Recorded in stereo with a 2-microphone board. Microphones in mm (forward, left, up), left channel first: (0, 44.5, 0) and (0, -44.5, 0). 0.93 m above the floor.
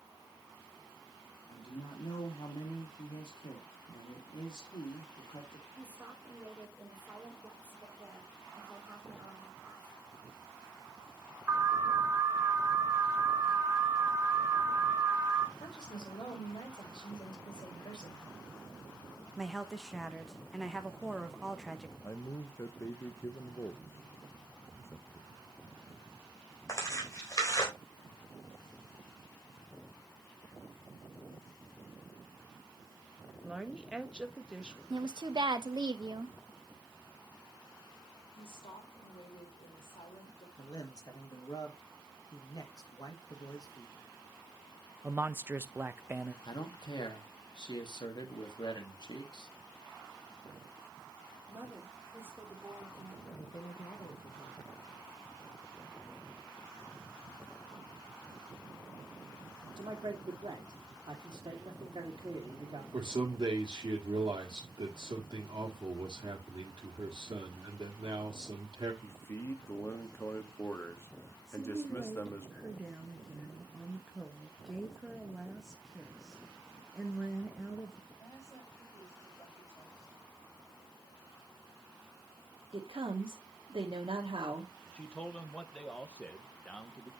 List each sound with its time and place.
1.5 s a man speaking: 65° left (ahead or behind), 1.8 m
5.8 s a woman speaking: 15° right (ahead or behind), 3 m
11.5 s an alarm: 35° right (ahead or behind), 1.3 m
15.6 s a woman speaking: 55° left (ahead or behind), 4 m
19.4 s a woman speaking: centre (ahead or behind), 1.0 m
22.0 s a man speaking: 30° left (ahead or behind), 0.5 m
26.7 s tearing paper: 35° left (ahead or behind), 3.5 m
33.4 s a woman speaking: 10° right (ahead or behind), 1.1 m
34.9 s a woman speaking: 55° right (ahead or behind), 0.9 m
38.4 s a woman speaking: 70° left (ahead or behind), 3 m
40.6 s a man speaking: 45° left (ahead or behind), 1.8 m
45.0 s a man speaking: 25° right (ahead or behind), 0.5 m
46.4 s a man speaking: 55° left (ahead or behind), 1.8 m
51.5 s a woman speaking: 25° right (ahead or behind), 3 m
53.3 s a woman speaking: 50° left (ahead or behind), 1.3 m
59.8 s a man speaking: 55° right (ahead or behind), 1.7 m
62.9 s a man speaking: 60° right (ahead or behind), 1.7 m
69.0 s a man speaking: 25° left (ahead or behind), 1.3 m
71.5 s a woman speaking: centre (ahead or behind), 1.3 m
78.1 s a woman speaking: 35° left (ahead or behind), 6 m
82.7 s a woman speaking: 65° right (ahead or behind), 1.6 m
84.9 s a man speaking: 15° left (ahead or behind), 0.9 m